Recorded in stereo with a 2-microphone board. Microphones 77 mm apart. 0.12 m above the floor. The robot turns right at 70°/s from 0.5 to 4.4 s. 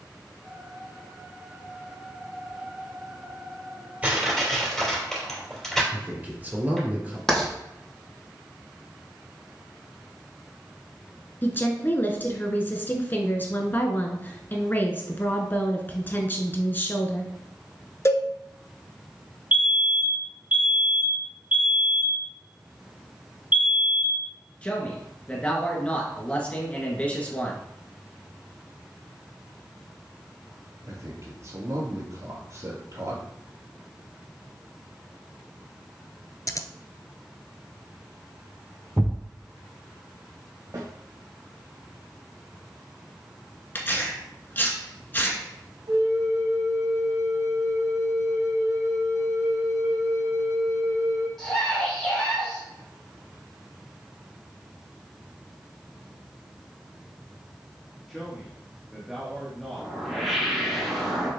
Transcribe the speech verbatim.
I think it's a lovely couple. He gently lifted her resisting fingers one by one and raised the broad bone of contention to his shoulder. Show me that thou art not a lusting and ambitious one. I think it's a lovely cock, said Todd. Show me that thou art not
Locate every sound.
4.0 s crushing: 20° right (ahead or behind), 3.5 m; by 6.9 s 5° left (ahead or behind), 3.5 m
5.9 s a man speaking: 20° right (ahead or behind), 2.5 m
7.3 s writing: 5° left (ahead or behind), 3.5 m
11.4 s a woman speaking: 30° left (ahead or behind), 1.2 m
18.1 s a cowbell: 40° left (ahead or behind), 0.9 m
19.5 s a fire alarm: 20° right (ahead or behind), 2 m
24.6 s a man speaking: 20° left (ahead or behind), 1.7 m
30.9 s a man speaking: 45° right (ahead or behind), 3 m
36.5 s scissors: 50° left (ahead or behind), 0.5 m
39.0 s a thud: 30° right (ahead or behind), 2 m
40.7 s a snare drum: 65° right (ahead or behind), 3 m
43.8 s tearing paper: 30° left (ahead or behind), 1.6 m
45.9 s a flute: 50° right (ahead or behind), 3 m
51.4 s a scream: centre (ahead or behind), 3.5 m
58.1 s a man speaking: centre (ahead or behind), 2 m
59.7 s a whoosh: centre (ahead or behind), 2.5 m